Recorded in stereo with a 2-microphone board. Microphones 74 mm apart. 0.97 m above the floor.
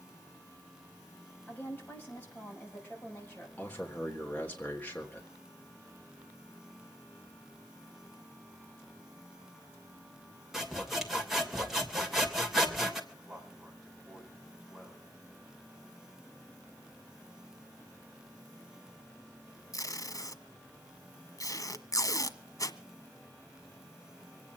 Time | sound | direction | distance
1.5 | a woman speaking | 25° left (ahead or behind) | 7 m
3.6 | a man speaking | 20° left (ahead or behind) | 3.5 m
10.5 | sawing | 5° right (ahead or behind) | 3 m
13.1 | a man speaking | 5° right (ahead or behind) | 7 m
19.7 | tape being pulled | 55° left (ahead or behind) | 1.3 m